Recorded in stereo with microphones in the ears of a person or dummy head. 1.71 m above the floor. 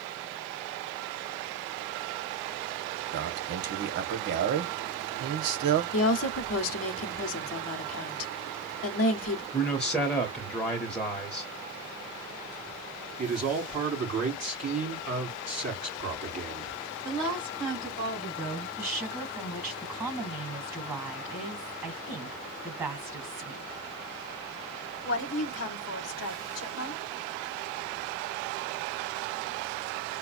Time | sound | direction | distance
3.1 | a man speaking | 55° right (ahead or behind) | 1.0 m
5.9 | a woman speaking | 80° left | 0.9 m
9.5 | a man speaking | 10° left (ahead or behind) | 1.0 m
13.2 | a man speaking | 40° right (ahead or behind) | 4 m
17.0 | a woman speaking | 15° right (ahead or behind) | 2.5 m
18.8 | a woman speaking | 10° right (ahead or behind) | 2.5 m
25.0 | a woman speaking | 65° left (ahead or behind) | 1.3 m